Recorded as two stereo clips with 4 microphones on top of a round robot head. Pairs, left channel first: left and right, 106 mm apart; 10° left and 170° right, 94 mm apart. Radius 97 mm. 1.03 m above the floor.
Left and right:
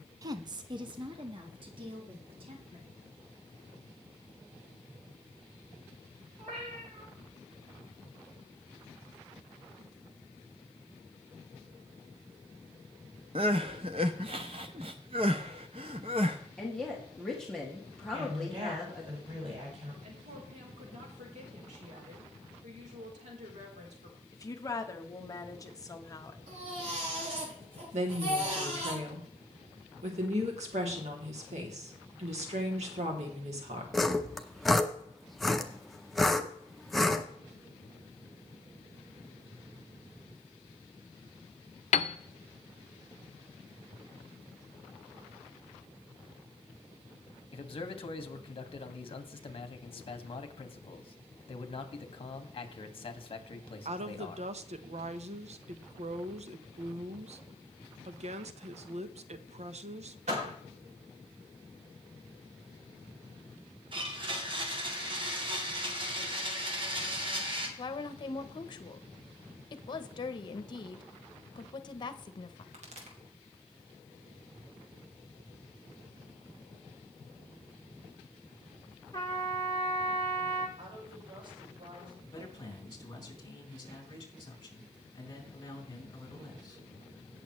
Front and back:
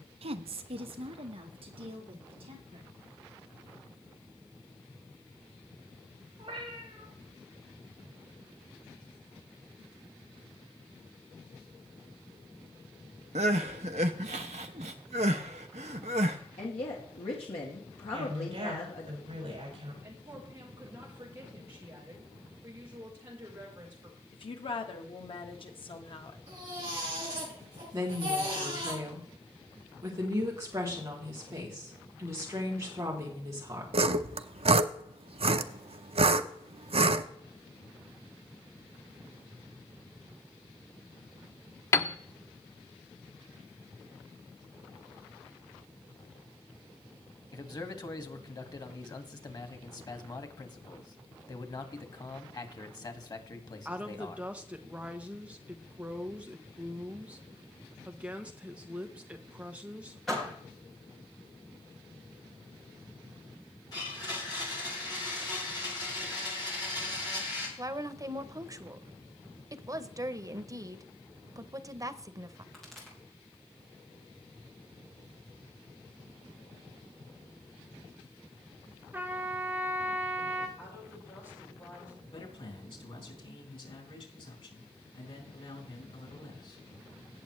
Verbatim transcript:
Hence, it is not enough to deal with the temper. And yet, rich men probably yeah, have a... Really, I can't... And poor Pam could not forget him, she added, her usual tender reverence for... If you'd rather, we'll manage it somehow. Then he went to the trail, with a new expression on his face and a strange throbbing in his heart. If observatories were conducted on these unsystematic and spasmodic principles, they would not be the calm, accurate, satisfactory places they are. Out of the are. dust it rises, it grows, it blooms. Against his lips it presses. Why were not they more punctual? It was dirty indeed, but what did that signify? Better plan is to ascertain his average consumption and then allow him a little less.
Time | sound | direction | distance
0.2 | a woman speaking | 150° right | 0.6 m
6.4 | a cat meowing | 125° right | 8 m
13.3 | crying | 140° right | 0.6 m
16.6 | a woman speaking | 5° left | 2.5 m
18.1 | a woman speaking | 135° right | 7.5 m
20.0 | a woman speaking | 100° right | 4 m
24.3 | a woman speaking | 30° left | 1.6 m
26.5 | a baby crying | 110° right | 6.5 m
27.9 | a woman speaking | 105° right | 3 m
33.9 | sawing | straight behind | 0.7 m
41.9 | a piano | 70° left | 0.7 m
47.5 | a man speaking | 55° left | 1.9 m
53.9 | a woman speaking | 90° right | 0.9 m
60.3 | a door slam | 80° right | 4 m
63.9 | a blender | 50° right | 2.5 m
67.8 | a woman speaking | 135° left | 0.8 m
72.7 | a pop | 80° right | 3 m
79.1 | a trumpet | 140° left | 0.8 m
80.8 | a woman speaking | 50° right | 5.5 m
82.2 | a man speaking | 35° left | 5 m